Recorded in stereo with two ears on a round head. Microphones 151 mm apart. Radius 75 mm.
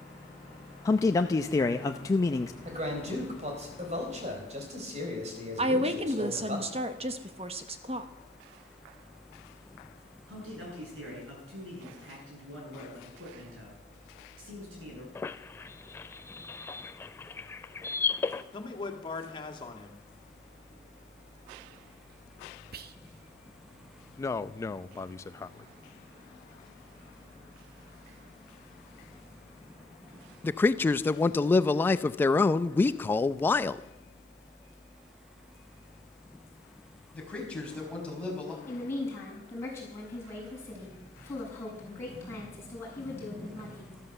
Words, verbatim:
Humpty Dumpty's theory of two meanings. The Grand Duke plots a vulture just as seriously as... I awakened with a sudden start just before six o'clock. Humpty Dumpty's theory of two meanings packed into one word like a portmanteau seems to be the... Tell me what Bart has on him. No, no, Bobby said hotly. The creatures that want to live a life of their own, we call wild. The creatures that want to live a life... In the meantime, the merchant went his way to the city, full of hope and great plans as to what he would do with his money.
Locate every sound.
0.8 s a man speaking: 20° left (ahead or behind), 0.6 m
2.6 s a man speaking: 40° right (ahead or behind), 4.5 m
5.6 s a woman speaking: 35° right (ahead or behind), 1.0 m
10.3 s a man speaking: 85° right, 9 m
15.2 s a squeak: 15° left (ahead or behind), 0.6 m
18.5 s a man speaking: 30° left (ahead or behind), 2 m
22.7 s whispering: 60° right (ahead or behind), 0.6 m
24.2 s a man speaking: 15° left (ahead or behind), 0.5 m
30.4 s a man speaking: 15° left (ahead or behind), 0.5 m
37.1 s a man speaking: 5° left (ahead or behind), 4.5 m
38.7 s a woman speaking: 15° left (ahead or behind), 7 m